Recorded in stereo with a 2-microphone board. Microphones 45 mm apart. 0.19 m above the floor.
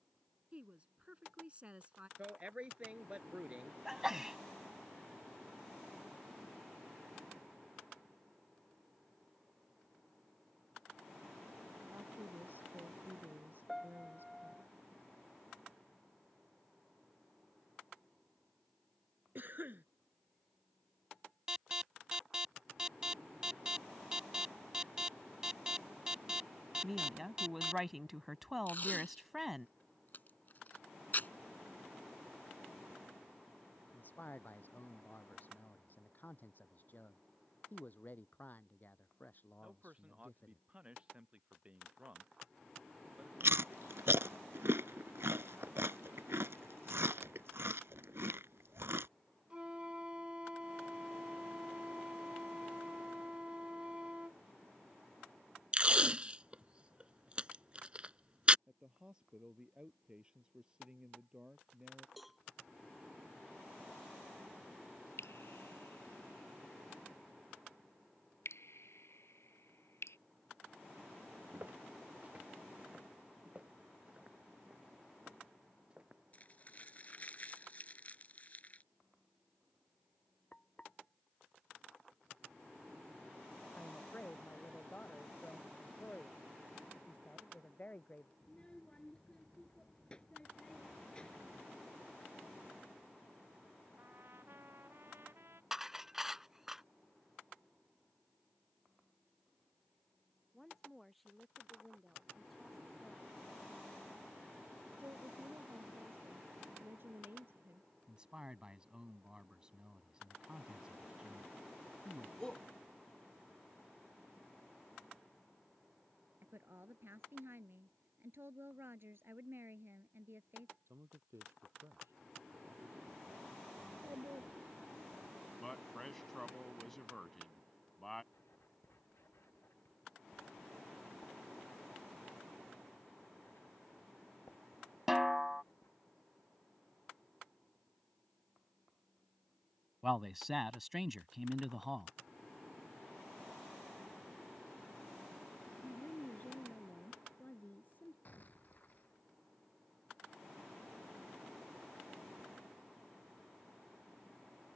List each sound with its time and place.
0.5 s a woman speaking: 30° right (ahead or behind)
2.2 s a man speaking: 30° right (ahead or behind)
3.9 s a sneeze: 15° right (ahead or behind)
11.9 s a woman speaking: 50° right (ahead or behind)
13.7 s a piano: 5° left (ahead or behind)
19.4 s a cough: 45° right (ahead or behind)
21.5 s an alarm: 15° right (ahead or behind)
26.8 s a woman speaking: 5° right (ahead or behind)
28.7 s tape being pulled: 45° left (ahead or behind)
33.9 s a man speaking: 40° left (ahead or behind)
39.6 s a man speaking: 25° right (ahead or behind)
43.4 s chewing: 70° right (ahead or behind)
49.5 s a flute: 25° right (ahead or behind)
55.7 s tape being pulled: 25° right (ahead or behind)
58.7 s a man speaking: 20° right (ahead or behind)
62.2 s a cowbell: centre (ahead or behind)
65.2 s dripping: 70° left (ahead or behind)
71.5 s footsteps: 40° right (ahead or behind); by 76.2 s 20° right (ahead or behind)
76.3 s crumpling: 35° left (ahead or behind)
80.5 s frying: 25° left (ahead or behind)
83.8 s a woman speaking: 35° left (ahead or behind)
88.4 s a child speaking: 20° left (ahead or behind)
94.0 s a trumpet: 55° right (ahead or behind)
95.7 s dishes clattering: 10° right (ahead or behind)
100.5 s a woman speaking: centre (ahead or behind)
105.0 s a woman speaking: 55° right (ahead or behind)
108.1 s a man speaking: 20° right (ahead or behind)
112.4 s a shout: 15° left (ahead or behind)
116.4 s a woman speaking: 60° right (ahead or behind)
120.9 s a man speaking: 70° right (ahead or behind)
123.8 s a child speaking: 60° right (ahead or behind)
125.6 s a man speaking: 5° left (ahead or behind)
128.3 s writing: 65° left (ahead or behind)
135.1 s a snare drum: 10° right (ahead or behind)
140.0 s a man speaking: 5° right (ahead or behind)
145.8 s a woman speaking: 40° left (ahead or behind)
148.2 s an explosion: 40° left (ahead or behind)